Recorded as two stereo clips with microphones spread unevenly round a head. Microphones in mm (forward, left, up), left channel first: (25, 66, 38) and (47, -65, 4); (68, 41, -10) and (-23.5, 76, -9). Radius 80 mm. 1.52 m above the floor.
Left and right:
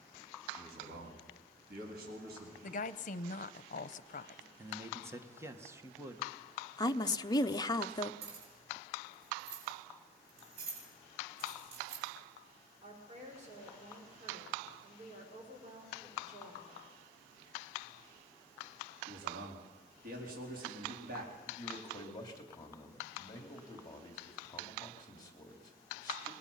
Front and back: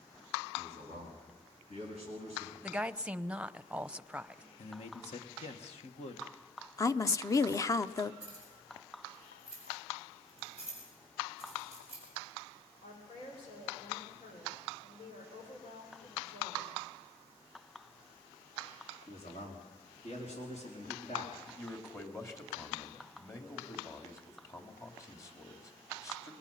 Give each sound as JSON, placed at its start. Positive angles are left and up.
{"t": 0.6, "sound": "a man speaking", "azimuth_deg": -75, "distance_m": 8.0}
{"t": 2.6, "sound": "a woman speaking", "azimuth_deg": 80, "distance_m": 0.8}
{"t": 4.6, "sound": "a man speaking", "azimuth_deg": -10, "distance_m": 1.8}
{"t": 6.8, "sound": "a woman speaking", "azimuth_deg": 40, "distance_m": 0.7}
{"t": 8.2, "sound": "keys jangling", "azimuth_deg": -90, "distance_m": 6.0}
{"t": 12.8, "sound": "a woman speaking", "azimuth_deg": -45, "distance_m": 6.5}
{"t": 19.1, "sound": "a man speaking", "azimuth_deg": -75, "distance_m": 4.0}
{"t": 21.5, "sound": "a man speaking", "azimuth_deg": 35, "distance_m": 3.0}